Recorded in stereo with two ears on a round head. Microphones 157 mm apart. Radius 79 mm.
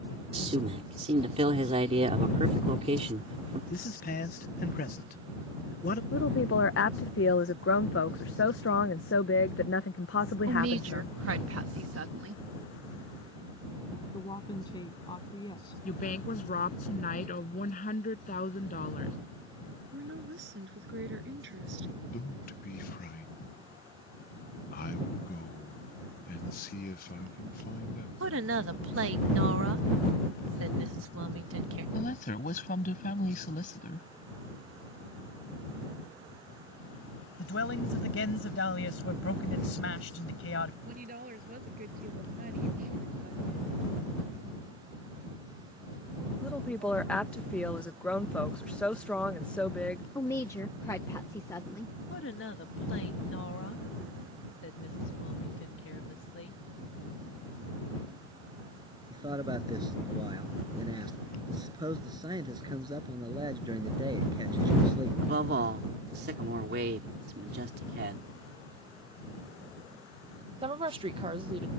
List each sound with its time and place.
0.3 s a man speaking: 35° right (ahead or behind)
3.7 s a man speaking: 50° left (ahead or behind)
6.1 s a woman speaking: 75° left (ahead or behind)
10.5 s a woman speaking: 90° right
14.1 s a woman speaking: 25° left (ahead or behind)
15.8 s a woman speaking: 45° left (ahead or behind)
19.9 s a woman speaking: 70° right (ahead or behind)
22.1 s a man speaking: 50° left (ahead or behind)
28.2 s a woman speaking: 85° right
31.9 s a woman speaking: 50° left (ahead or behind)
37.4 s a man speaking: 80° left
40.9 s a woman speaking: 50° right (ahead or behind)
46.4 s a woman speaking: 5° left (ahead or behind)
50.1 s a woman speaking: 15° left (ahead or behind)
52.1 s a woman speaking: 80° left
59.1 s a man speaking: 25° right (ahead or behind)
65.2 s a man speaking: 65° right (ahead or behind)
70.6 s a woman speaking: 30° right (ahead or behind)